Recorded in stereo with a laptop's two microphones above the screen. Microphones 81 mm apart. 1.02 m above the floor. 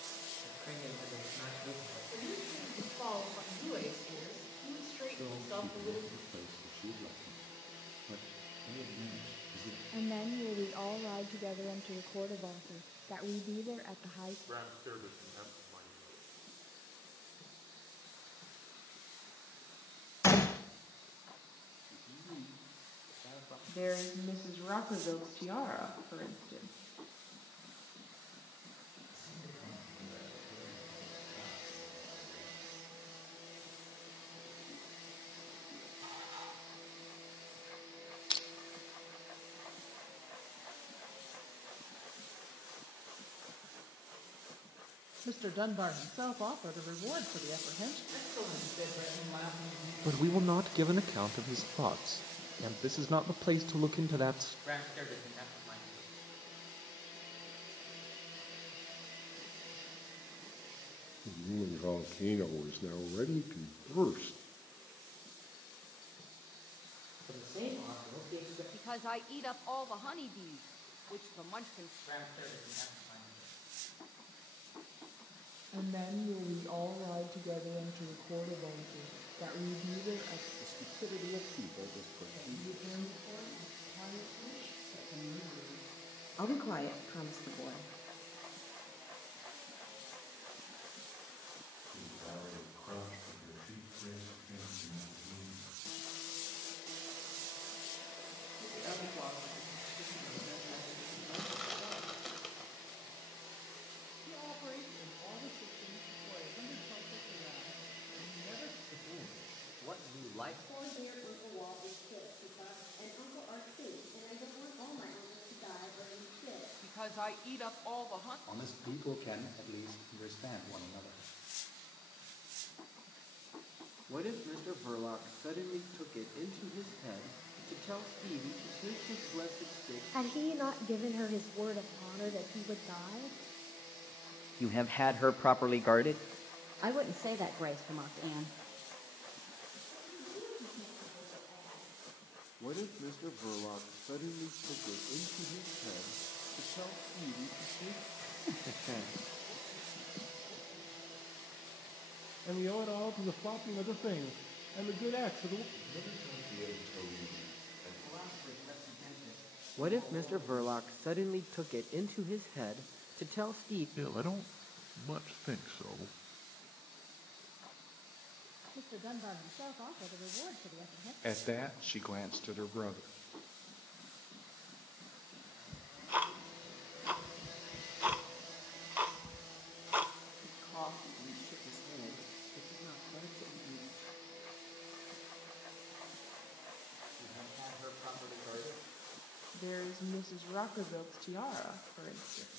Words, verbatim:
Crank it until it's not visible. For new students to follow on U A schools, you would straighten so yourself a little. Place that you'd like. But wait a minute. Is it? And then will we all ride together unto the court of Arthur, that we be there at the high grand service in heaven's mighty way. There is Missus Rockerville's tiara, for instance. Mister Dunbar himself offered a reward for the apprehension. Excellent, said Breton, laughing. But we will not give an account of his thoughts, and this is not the place to look into that. Grant stared at him absent-mindedly. The ruined volcano is now ready to burst. For the same Arthur, because I eat up all the honeybees, which the munchkin. Grant stared at him absent-mindedly. And then will we all ride together into the court of Arthur, that we be there at the stupidity of people is prodigious. I'll be quiet, promised the boy. The valley crouched with your feet placed against the mountain. The other flowers. He operates in all the systems for a hundred parcels around, and he never. Within, what new life? Poor dear Uncle Walt is sick, he thought, and Uncle Art too, and I don't want all my uncles to die or be sick. Because I eat up all the hunt. Honest people can, at least, understand one another. What if Mister Verloc suddenly took it into his head to tell Stevie to take his blessed stick? Had he not given her his word of honor that he would die? You have had her properly guarded? I wouldn't say that, Grace, remarked Anne. What if Mister Verloc suddenly took it into his head to tell Stevie to take... And we owe it all to the flopping of the thing, and the good acts of the... Never thought be able to tell you that... Philosophers less contentious. What if Mister Verloc suddenly took it into his head to tell Steve... Bill, I don't much think so. Mister Dunbar himself offered a reward for the apprehension. At that, she glanced at her brother. He coughed and shook his head, but did not budge an inch. You have had her properly guarded? There is Missus Rockerville's tiara, for instance.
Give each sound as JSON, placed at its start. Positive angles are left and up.
{"t": 0.4, "sound": "a man speaking", "side_deg": 0, "distance_m": 7.5}
{"t": 2.1, "sound": "a woman speaking", "side_deg": 0, "distance_m": 4.0}
{"t": 5.1, "sound": "a man speaking", "side_deg": -80, "distance_m": 1.9}
{"t": 9.9, "sound": "a woman speaking", "side_deg": -5, "distance_m": 0.7}
{"t": 14.5, "sound": "a man speaking", "side_deg": -50, "distance_m": 2.5}
{"t": 20.2, "sound": "a gunshot", "side_deg": 35, "distance_m": 0.7}
{"t": 21.9, "sound": "a man speaking", "side_deg": 70, "distance_m": 1.9}
{"t": 23.7, "sound": "a woman speaking", "side_deg": 20, "distance_m": 1.8}
{"t": 29.1, "sound": "a man speaking", "side_deg": 0, "distance_m": 7.5}
{"t": 36.0, "sound": "dishes clattering", "side_deg": -85, "distance_m": 2.5}
{"t": 38.3, "sound": "crushing", "side_deg": 75, "distance_m": 0.6}
{"t": 45.2, "sound": "a woman speaking", "side_deg": -65, "distance_m": 1.0}
{"t": 48.1, "sound": "a man speaking", "side_deg": -55, "distance_m": 4.0}
{"t": 50.0, "sound": "a man speaking", "side_deg": -60, "distance_m": 0.5}
{"t": 54.6, "sound": "a man speaking", "side_deg": -5, "distance_m": 2.5}
{"t": 61.2, "sound": "a man speaking", "side_deg": 20, "distance_m": 1.0}
{"t": 67.3, "sound": "a man speaking", "side_deg": -80, "distance_m": 3.0}
{"t": 68.7, "sound": "a woman speaking", "side_deg": 10, "distance_m": 0.7}
{"t": 72.1, "sound": "a man speaking", "side_deg": 75, "distance_m": 5.5}
{"t": 75.7, "sound": "a woman speaking", "side_deg": -50, "distance_m": 1.1}
{"t": 80.6, "sound": "a man speaking", "side_deg": -50, "distance_m": 1.3}
{"t": 82.3, "sound": "a woman speaking", "side_deg": -20, "distance_m": 5.0}
{"t": 86.4, "sound": "a woman speaking", "side_deg": 40, "distance_m": 1.1}
{"t": 91.9, "sound": "a man speaking", "side_deg": 5, "distance_m": 8.0}
{"t": 98.6, "sound": "a woman speaking", "side_deg": -15, "distance_m": 9.5}
{"t": 101.3, "sound": "crushing", "side_deg": 5, "distance_m": 1.2}
{"t": 104.3, "sound": "a woman speaking", "side_deg": 15, "distance_m": 1.3}
{"t": 108.9, "sound": "a man speaking", "side_deg": 5, "distance_m": 2.5}
{"t": 110.7, "sound": "a woman speaking", "side_deg": 55, "distance_m": 2.5}
{"t": 116.8, "sound": "a woman speaking", "side_deg": 10, "distance_m": 1.5}
{"t": 118.5, "sound": "a man speaking", "side_deg": 60, "distance_m": 2.0}
{"t": 124.1, "sound": "a man speaking", "side_deg": -15, "distance_m": 2.0}
{"t": 130.1, "sound": "a woman speaking", "side_deg": -15, "distance_m": 0.7}
{"t": 134.6, "sound": "a man speaking", "side_deg": 25, "distance_m": 0.5}
{"t": 136.8, "sound": "a woman speaking", "side_deg": -45, "distance_m": 0.6}
{"t": 139.9, "sound": "a woman speaking", "side_deg": 50, "distance_m": 6.5}
{"t": 142.6, "sound": "a man speaking", "side_deg": 60, "distance_m": 1.0}
{"t": 148.2, "sound": "laughter", "side_deg": -5, "distance_m": 0.5}
{"t": 152.4, "sound": "a man speaking", "side_deg": 30, "distance_m": 0.8}
{"t": 155.7, "sound": "a man speaking", "side_deg": 5, "distance_m": 4.0}
{"t": 158.0, "sound": "a man speaking", "side_deg": -20, "distance_m": 7.5}
{"t": 159.8, "sound": "a man speaking", "side_deg": -25, "distance_m": 0.5}
{"t": 164.0, "sound": "a man speaking", "side_deg": -15, "distance_m": 0.5}
{"t": 168.8, "sound": "a woman speaking", "side_deg": -55, "distance_m": 0.8}
{"t": 171.2, "sound": "a man speaking", "side_deg": 15, "distance_m": 1.0}
{"t": 175.7, "sound": "ticking", "side_deg": -25, "distance_m": 0.6}
{"t": 180.4, "sound": "a woman speaking", "side_deg": 35, "distance_m": 1.2}
{"t": 187.2, "sound": "a man speaking", "side_deg": -85, "distance_m": 3.0}
{"t": 189.5, "sound": "a woman speaking", "side_deg": 55, "distance_m": 1.3}